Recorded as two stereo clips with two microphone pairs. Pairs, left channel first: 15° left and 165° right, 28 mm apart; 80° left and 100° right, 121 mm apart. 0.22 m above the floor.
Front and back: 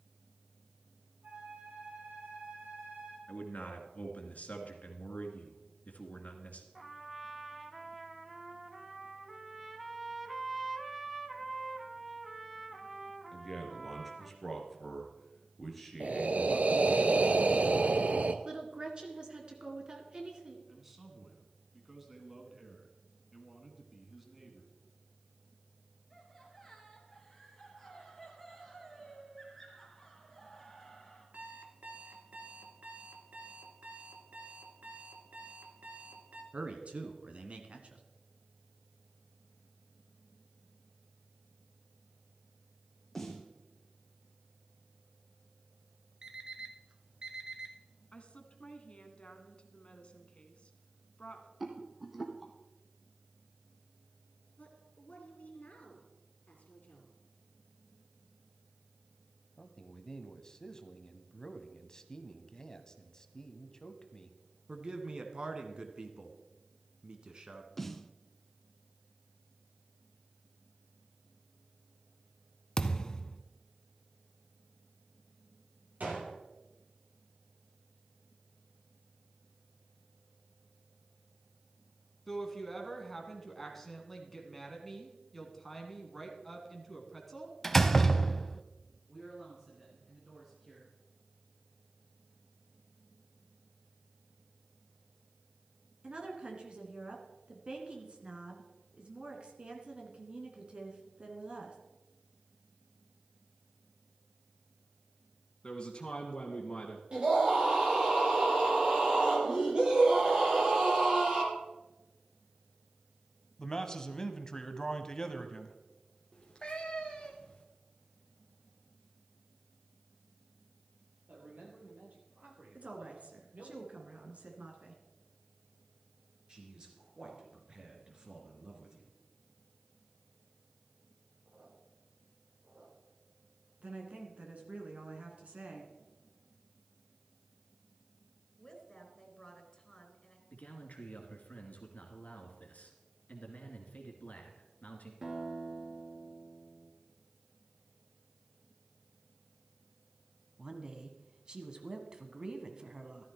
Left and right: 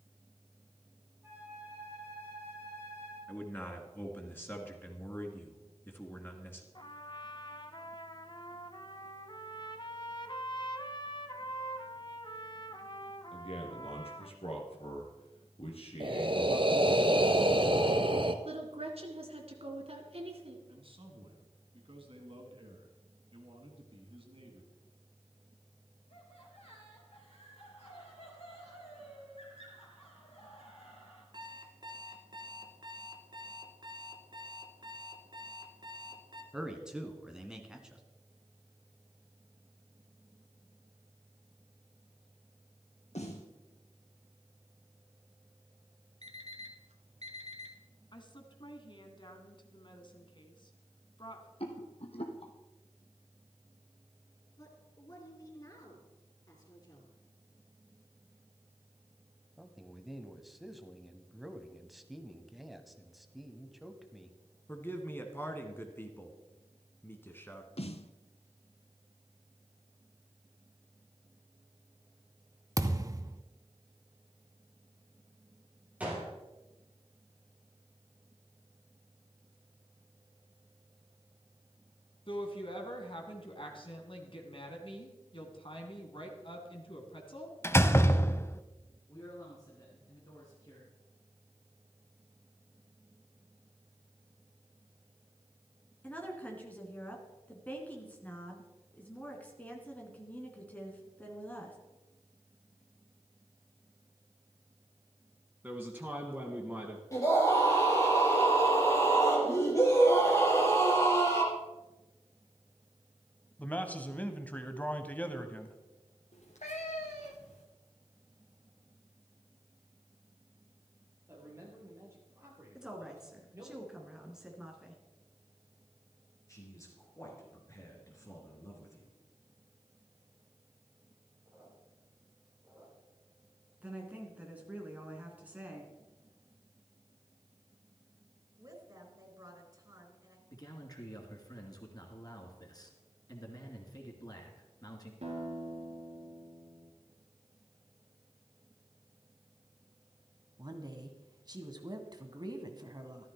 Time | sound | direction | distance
1.2 | a flute | 165° right | 5 m
3.3 | a man speaking | 10° left | 2 m
6.8 | a trumpet | 110° left | 1.0 m
13.3 | a man speaking | 105° left | 3 m
16.0 | breathing | 140° right | 0.8 m
18.4 | a woman speaking | 110° right | 2.5 m
20.7 | a man speaking | 85° right | 2.5 m
26.1 | laughter | 105° left | 4.5 m
31.3 | an alarm clock | 145° right | 1.8 m
36.5 | a man speaking | straight behind | 1.7 m
43.1 | a snare drum | 100° left | 2.5 m
46.2 | an alarm clock | 110° right | 1.5 m
48.1 | a woman speaking | 50° left | 1.7 m
51.6 | a rattle | 115° left | 1.9 m
54.6 | a woman speaking | 30° left | 4 m
59.6 | a man speaking | 10° right | 1.1 m
64.7 | a man speaking | 150° left | 1.7 m
67.8 | a snare drum | 100° left | 0.6 m
72.8 | a thud | 40° right | 0.7 m
76.0 | a gunshot | 175° right | 4 m
82.3 | a woman speaking | 100° left | 2.5 m
87.6 | a door slam | 85° left | 0.7 m
89.1 | a man speaking | 130° left | 2.5 m
96.0 | a woman speaking | 155° left | 2.5 m
105.6 | a man speaking | 25° right | 1.5 m
107.1 | a scream | 145° left | 5 m
113.6 | a man speaking | 30° left | 1.1 m
116.3 | a cat meowing | 80° left | 2.5 m
121.3 | a man speaking | 165° right | 4 m
122.8 | a woman speaking | 175° left | 2.5 m
126.5 | a man speaking | 140° left | 3.5 m
131.4 | a squeak | straight behind | 7.5 m
133.8 | a woman speaking | 175° right | 3 m
138.6 | a woman speaking | 45° right | 2 m
140.5 | a man speaking | 30° left | 2.5 m
145.2 | a guitar | 105° right | 3.5 m
150.6 | a woman speaking | 125° right | 1.3 m